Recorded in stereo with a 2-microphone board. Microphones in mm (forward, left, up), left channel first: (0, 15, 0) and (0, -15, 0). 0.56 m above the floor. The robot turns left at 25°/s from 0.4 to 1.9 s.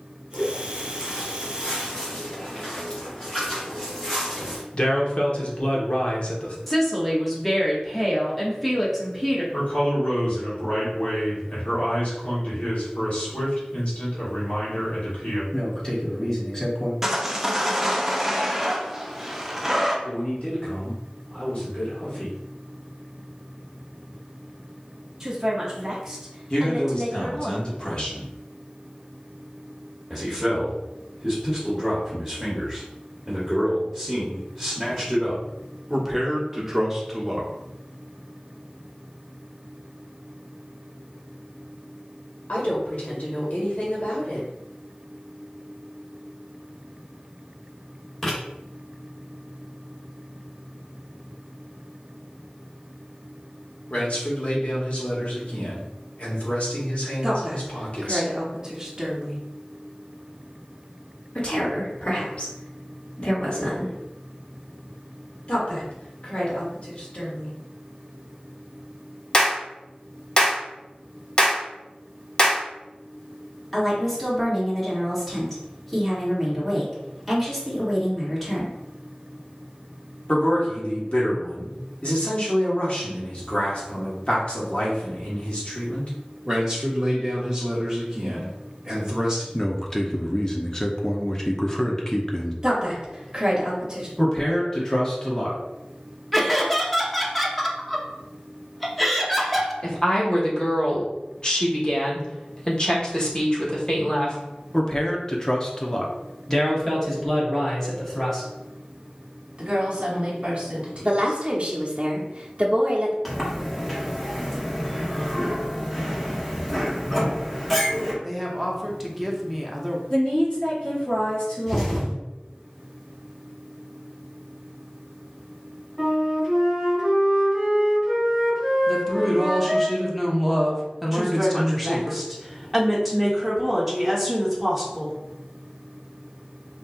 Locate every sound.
0.3 s footsteps: 70° left (ahead or behind), 1.7 m; by 4.6 s 15° left (ahead or behind), 3.5 m
4.7 s a man speaking: 45° left (ahead or behind), 1.0 m
6.7 s a woman speaking: 5° left (ahead or behind), 1.0 m
9.5 s a man speaking: 50° left (ahead or behind), 1.7 m
15.5 s a man speaking: 25° left (ahead or behind), 1.2 m
17.0 s sawing: 5° right (ahead or behind), 0.7 m
20.1 s a man speaking: 50° left (ahead or behind), 1.7 m
25.2 s a woman speaking: 10° right (ahead or behind), 0.9 m
26.5 s a man speaking: 35° left (ahead or behind), 1.3 m
30.1 s a man speaking: 10° left (ahead or behind), 1.4 m
35.9 s a man speaking: 5° right (ahead or behind), 1.2 m
42.5 s a woman speaking: 55° left (ahead or behind), 1.7 m
48.2 s writing: 15° left (ahead or behind), 2.0 m
53.9 s a man speaking: 50° left (ahead or behind), 1.4 m
57.2 s a woman speaking: 20° right (ahead or behind), 0.8 m
61.4 s a woman speaking: 45° left (ahead or behind), 1.6 m
65.5 s a woman speaking: 45° left (ahead or behind), 1.7 m
69.3 s a clap: 35° left (ahead or behind), 1.6 m
73.7 s a woman speaking: 5° left (ahead or behind), 1.6 m
80.3 s a man speaking: 45° left (ahead or behind), 1.5 m
86.5 s a man speaking: 15° right (ahead or behind), 1.1 m
89.5 s a man speaking: 20° left (ahead or behind), 0.6 m
92.6 s a woman speaking: 25° right (ahead or behind), 1.4 m
94.2 s a man speaking: 20° left (ahead or behind), 1.1 m
96.3 s laughter: 5° left (ahead or behind), 0.8 m
99.8 s a woman speaking: 30° left (ahead or behind), 1.1 m
104.7 s a man speaking: 25° left (ahead or behind), 0.7 m
106.5 s a man speaking: 15° left (ahead or behind), 1.3 m
109.6 s a woman speaking: 40° right (ahead or behind), 1.5 m
111.0 s a woman speaking: 40° right (ahead or behind), 1.0 m
113.2 s a sliding door: centre (ahead or behind), 1.0 m
118.2 s a woman speaking: centre (ahead or behind), 0.7 m
120.1 s a woman speaking: 40° left (ahead or behind), 1.8 m
121.7 s a thud: 15° left (ahead or behind), 2 m
126.0 s a flute: 10° right (ahead or behind), 1.9 m
128.9 s a woman speaking: 5° left (ahead or behind), 0.9 m
131.1 s a woman speaking: centre (ahead or behind), 1.5 m